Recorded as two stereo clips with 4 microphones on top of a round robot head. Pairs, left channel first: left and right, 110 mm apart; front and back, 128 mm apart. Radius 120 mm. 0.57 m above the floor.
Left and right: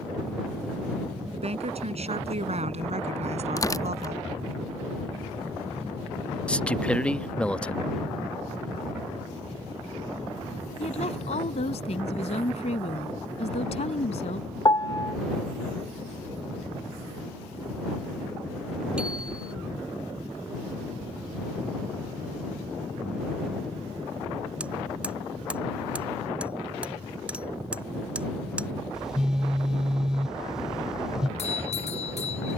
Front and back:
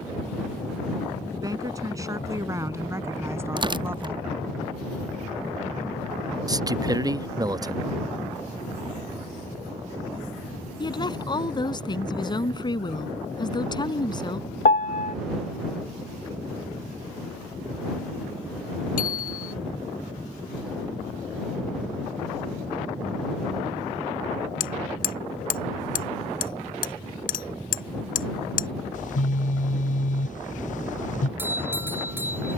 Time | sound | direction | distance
1.3 | a woman speaking | 115° right | ?
3.6 | tearing paper | 140° left | ?
6.5 | a man speaking | 160° left | ?
10.8 | a woman speaking | 55° left | ?
14.7 | a piano | 25° left | ?
19.0 | a bicycle bell | 5° right | ?
24.6 | hammering | 10° right | ?
28.9 | a phone buzzing | 5° right | ?
31.4 | a doorbell | 105° left | ?